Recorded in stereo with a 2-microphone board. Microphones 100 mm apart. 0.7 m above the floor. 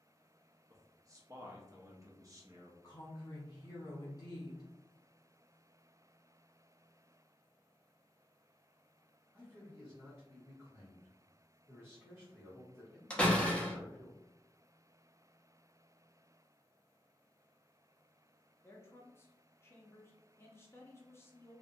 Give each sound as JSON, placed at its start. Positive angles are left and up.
{"t": 0.7, "sound": "a man speaking", "side_deg": -35, "distance_m": 0.6}
{"t": 2.8, "sound": "a woman speaking", "side_deg": 40, "distance_m": 1.1}
{"t": 9.3, "sound": "a man speaking", "side_deg": -25, "distance_m": 1.1}
{"t": 13.1, "sound": "a door slam", "side_deg": 10, "distance_m": 0.6}
{"t": 18.6, "sound": "a man speaking", "side_deg": 25, "distance_m": 0.5}